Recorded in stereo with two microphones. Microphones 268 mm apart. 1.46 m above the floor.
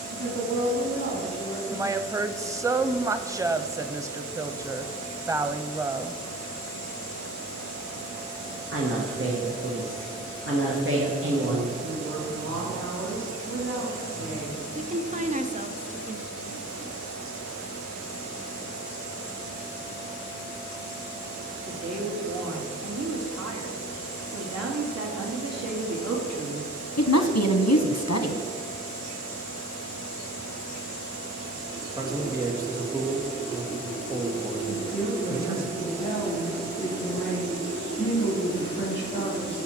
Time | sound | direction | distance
0.1 | a woman speaking | 65° right (ahead or behind) | 4 m
1.7 | a woman speaking | 10° right (ahead or behind) | 0.6 m
8.7 | a woman speaking | 50° right (ahead or behind) | 1.3 m
11.8 | a woman speaking | 65° right (ahead or behind) | 2.5 m
14.8 | a woman speaking | 25° right (ahead or behind) | 0.7 m
21.7 | a woman speaking | 75° right (ahead or behind) | 2.5 m
27.0 | a woman speaking | 80° left | 1.0 m
31.9 | a man speaking | 15° right (ahead or behind) | 1.8 m
34.7 | a woman speaking | 20° left (ahead or behind) | 3.5 m